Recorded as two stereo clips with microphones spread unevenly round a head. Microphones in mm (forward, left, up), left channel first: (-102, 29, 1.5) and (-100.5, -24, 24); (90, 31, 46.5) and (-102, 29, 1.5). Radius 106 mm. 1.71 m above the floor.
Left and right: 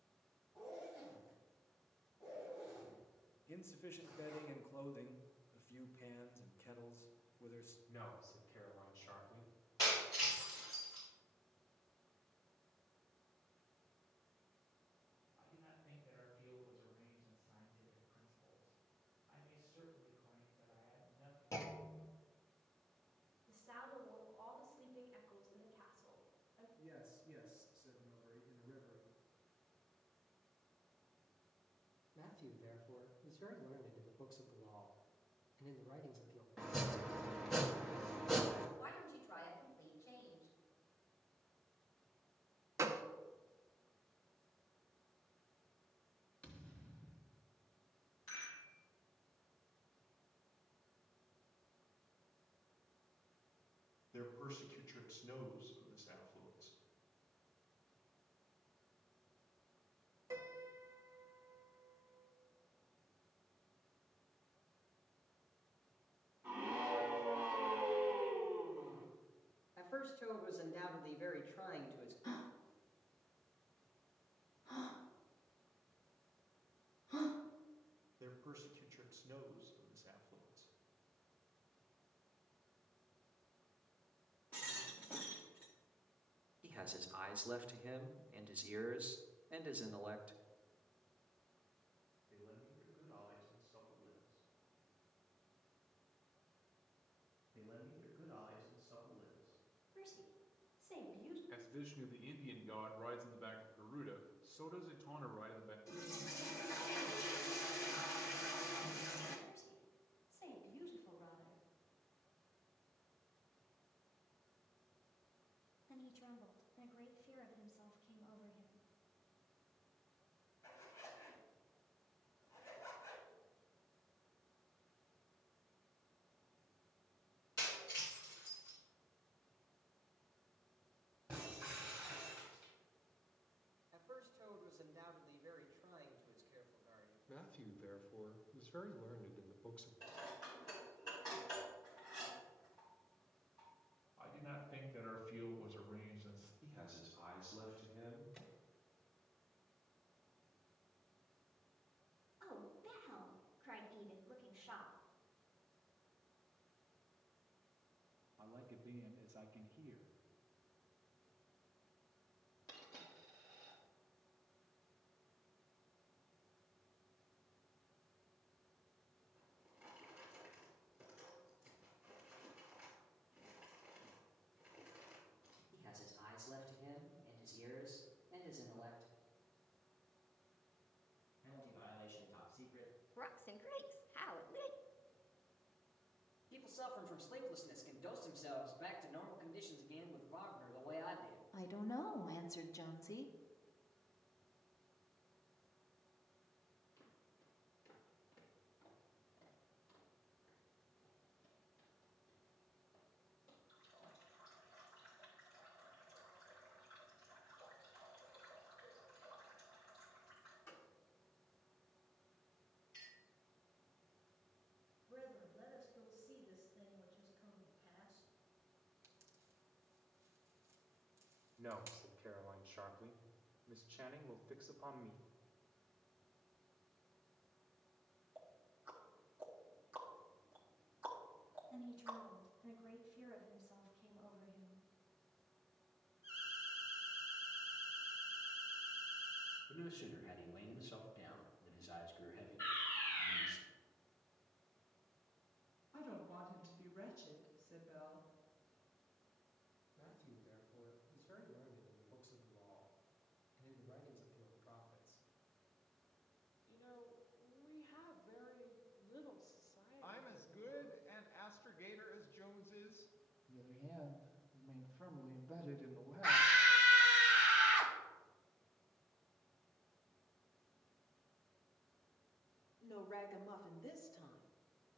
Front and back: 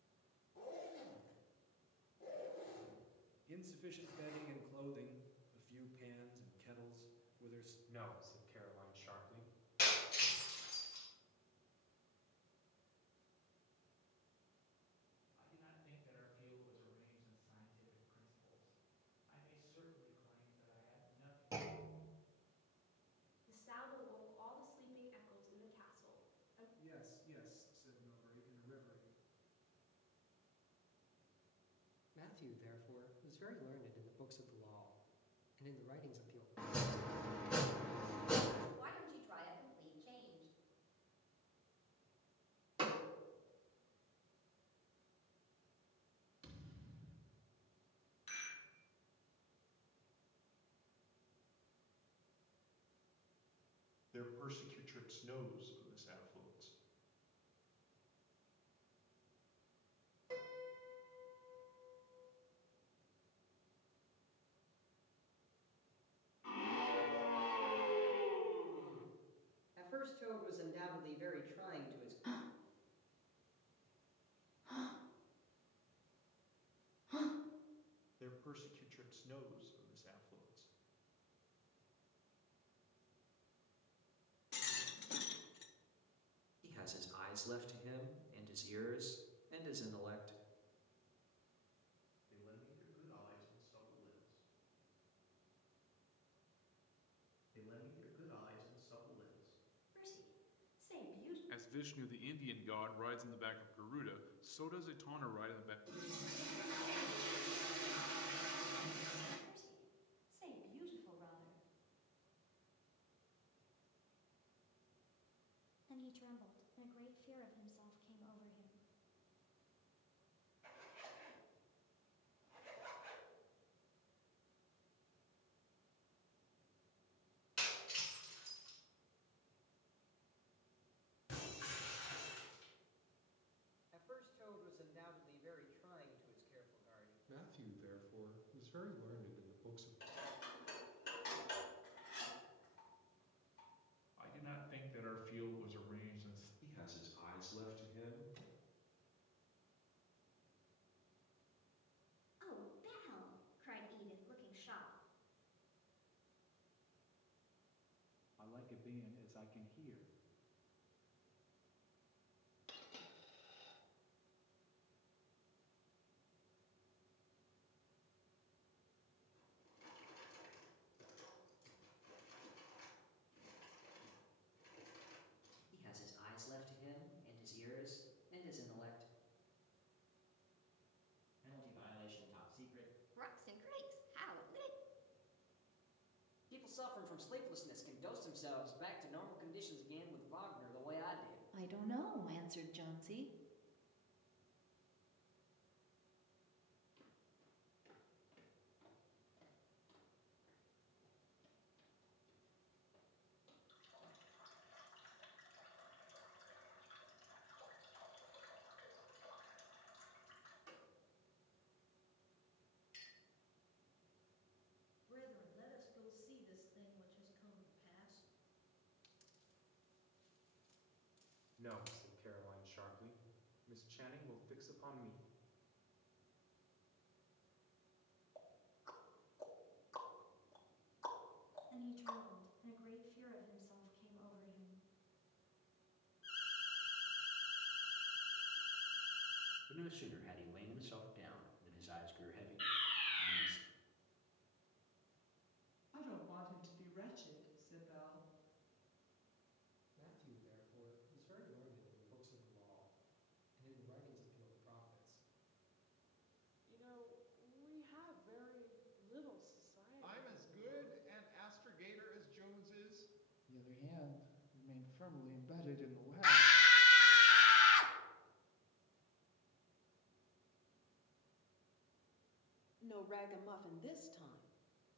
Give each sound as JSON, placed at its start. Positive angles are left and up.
{"t": 0.6, "sound": "a zipper", "azimuth_deg": 25, "distance_m": 1.3}
{"t": 3.5, "sound": "a man speaking", "azimuth_deg": 145, "distance_m": 0.9}
{"t": 7.9, "sound": "a man speaking", "azimuth_deg": 85, "distance_m": 2.0}
{"t": 9.8, "sound": "breaking glass", "azimuth_deg": 25, "distance_m": 3.0}
{"t": 15.3, "sound": "a man speaking", "azimuth_deg": 0, "distance_m": 2.5}
{"t": 21.5, "sound": "a clunk", "azimuth_deg": 95, "distance_m": 0.7}
{"t": 23.5, "sound": "a woman speaking", "azimuth_deg": 30, "distance_m": 1.9}
{"t": 26.8, "sound": "a man speaking", "azimuth_deg": -5, "distance_m": 3.5}
{"t": 32.1, "sound": "a man speaking", "azimuth_deg": 35, "distance_m": 0.9}
{"t": 36.6, "sound": "chopping", "azimuth_deg": -45, "distance_m": 0.7}
{"t": 38.8, "sound": "a woman speaking", "azimuth_deg": 110, "distance_m": 2.5}
{"t": 42.8, "sound": "a gunshot", "azimuth_deg": -110, "distance_m": 0.6}
{"t": 46.4, "sound": "a thud", "azimuth_deg": 165, "distance_m": 1.6}
{"t": 48.3, "sound": "a rattle", "azimuth_deg": 55, "distance_m": 2.5}
{"t": 54.1, "sound": "a man speaking", "azimuth_deg": 90, "distance_m": 2.0}
{"t": 60.3, "sound": "a piano", "azimuth_deg": -105, "distance_m": 1.0}
{"t": 66.4, "sound": "a scream", "azimuth_deg": -15, "distance_m": 1.4}
{"t": 69.8, "sound": "a man speaking", "azimuth_deg": 125, "distance_m": 1.6}
{"t": 72.2, "sound": "a gasp", "azimuth_deg": 75, "distance_m": 1.3}
{"t": 78.2, "sound": "a man speaking", "azimuth_deg": -85, "distance_m": 0.9}
{"t": 84.5, "sound": "a rattle", "azimuth_deg": 0, "distance_m": 0.6}
{"t": 86.6, "sound": "a man speaking", "azimuth_deg": -150, "distance_m": 1.1}
{"t": 92.3, "sound": "a man speaking", "azimuth_deg": 0, "distance_m": 1.6}
{"t": 97.5, "sound": "a man speaking", "azimuth_deg": -25, "distance_m": 1.5}
{"t": 100.0, "sound": "a woman speaking", "azimuth_deg": 30, "distance_m": 1.5}
{"t": 101.5, "sound": "a man speaking", "azimuth_deg": 20, "distance_m": 0.5}
{"t": 105.9, "sound": "a toilet flushing", "azimuth_deg": 105, "distance_m": 1.9}
{"t": 109.5, "sound": "a woman speaking", "azimuth_deg": 110, "distance_m": 3.0}
{"t": 115.9, "sound": "a woman speaking", "azimuth_deg": 40, "distance_m": 0.8}
{"t": 120.6, "sound": "a zipper", "azimuth_deg": 100, "distance_m": 3.5}
{"t": 127.6, "sound": "breaking glass", "azimuth_deg": 75, "distance_m": 2.5}
{"t": 131.3, "sound": "breaking glass", "azimuth_deg": -5, "distance_m": 3.5}
{"t": 133.9, "sound": "a man speaking", "azimuth_deg": -100, "distance_m": 0.9}
{"t": 137.3, "sound": "a man speaking", "azimuth_deg": 160, "distance_m": 1.1}
{"t": 140.0, "sound": "dishes clattering", "azimuth_deg": 30, "distance_m": 2.5}
{"t": 144.2, "sound": "a man speaking", "azimuth_deg": 15, "distance_m": 1.8}
{"t": 146.6, "sound": "a man speaking", "azimuth_deg": -15, "distance_m": 0.9}
{"t": 148.3, "sound": "a microwave", "azimuth_deg": -175, "distance_m": 1.3}
{"t": 152.4, "sound": "a woman speaking", "azimuth_deg": 25, "distance_m": 1.8}
{"t": 158.4, "sound": "a man speaking", "azimuth_deg": -85, "distance_m": 0.6}
{"t": 162.7, "sound": "a dropped coin", "azimuth_deg": 35, "distance_m": 1.5}
{"t": 169.3, "sound": "a drawer", "azimuth_deg": -20, "distance_m": 2.0}
{"t": 175.7, "sound": "a man speaking", "azimuth_deg": -20, "distance_m": 1.1}
{"t": 181.4, "sound": "a man speaking", "azimuth_deg": 110, "distance_m": 3.0}
{"t": 183.2, "sound": "a woman speaking", "azimuth_deg": 155, "distance_m": 0.7}
{"t": 186.5, "sound": "a man speaking", "azimuth_deg": 60, "distance_m": 1.1}
{"t": 191.5, "sound": "a woman speaking", "azimuth_deg": 125, "distance_m": 0.6}
{"t": 197.0, "sound": "footsteps", "azimuth_deg": 110, "distance_m": 2.0}
{"t": 203.7, "sound": "a running tap", "azimuth_deg": 35, "distance_m": 1.5}
{"t": 210.7, "sound": "a gunshot", "azimuth_deg": 150, "distance_m": 1.3}
{"t": 212.9, "sound": "a clink", "azimuth_deg": 35, "distance_m": 3.0}
{"t": 215.1, "sound": "a woman speaking", "azimuth_deg": 15, "distance_m": 1.8}
{"t": 219.0, "sound": "a pop", "azimuth_deg": -80, "distance_m": 0.6}
{"t": 221.6, "sound": "a man speaking", "azimuth_deg": -145, "distance_m": 1.0}
{"t": 228.3, "sound": "ticking", "azimuth_deg": -60, "distance_m": 0.7}
{"t": 231.7, "sound": "a woman speaking", "azimuth_deg": 10, "distance_m": 3.0}
{"t": 236.2, "sound": "an alarm", "azimuth_deg": -30, "distance_m": 1.1}
{"t": 239.7, "sound": "a man speaking", "azimuth_deg": 90, "distance_m": 1.4}
{"t": 242.6, "sound": "a fire alarm", "azimuth_deg": 60, "distance_m": 3.0}
{"t": 245.9, "sound": "a woman speaking", "azimuth_deg": 50, "distance_m": 3.5}
{"t": 250.0, "sound": "a man speaking", "azimuth_deg": 125, "distance_m": 2.0}
{"t": 256.7, "sound": "a woman speaking", "azimuth_deg": 105, "distance_m": 0.9}
{"t": 260.0, "sound": "a woman speaking", "azimuth_deg": 145, "distance_m": 0.7}
{"t": 263.5, "sound": "a woman speaking", "azimuth_deg": -5, "distance_m": 0.7}
{"t": 266.2, "sound": "a scream", "azimuth_deg": 5, "distance_m": 0.8}
{"t": 272.8, "sound": "a woman speaking", "azimuth_deg": 65, "distance_m": 0.7}